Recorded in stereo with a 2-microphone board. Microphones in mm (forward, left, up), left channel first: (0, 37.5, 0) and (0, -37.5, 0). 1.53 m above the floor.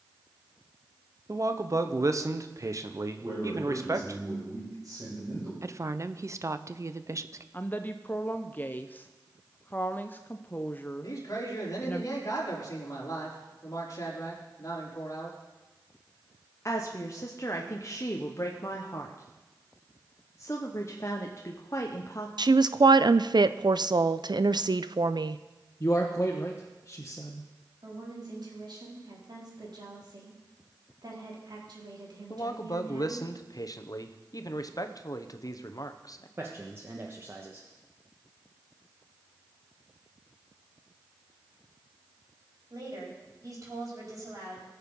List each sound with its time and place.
1.3 s a man speaking: 45° right (ahead or behind), 0.9 m
3.2 s a man speaking: 55° right (ahead or behind), 5.5 m
5.6 s a woman speaking: 45° right (ahead or behind), 0.6 m
7.5 s a woman speaking: 25° left (ahead or behind), 0.5 m
11.0 s a man speaking: 45° left (ahead or behind), 4 m
16.6 s a woman speaking: 40° left (ahead or behind), 1.0 m
22.4 s a woman speaking: 70° right (ahead or behind), 0.5 m
25.8 s a man speaking: 35° left (ahead or behind), 1.1 m
27.8 s a woman speaking: 70° right (ahead or behind), 3.5 m
32.3 s a man speaking: 55° left (ahead or behind), 0.9 m
36.4 s a man speaking: 35° right (ahead or behind), 1.2 m
42.7 s a woman speaking: 50° right (ahead or behind), 4.5 m